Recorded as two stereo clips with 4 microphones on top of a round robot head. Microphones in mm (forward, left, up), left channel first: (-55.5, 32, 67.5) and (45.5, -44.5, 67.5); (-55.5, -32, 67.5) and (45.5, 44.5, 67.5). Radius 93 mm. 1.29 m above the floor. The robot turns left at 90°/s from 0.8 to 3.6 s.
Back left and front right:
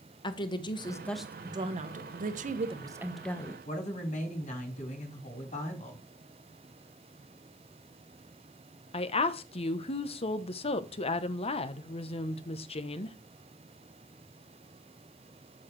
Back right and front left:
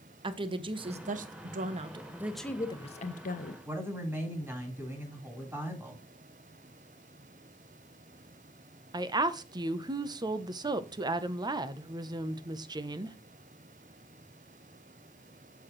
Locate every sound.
0.2 s a woman speaking: 85° left, 1.1 m; by 3.5 s 160° right, 1.1 m
3.6 s a woman speaking: 110° left, 4 m
8.9 s a woman speaking: 95° left, 0.8 m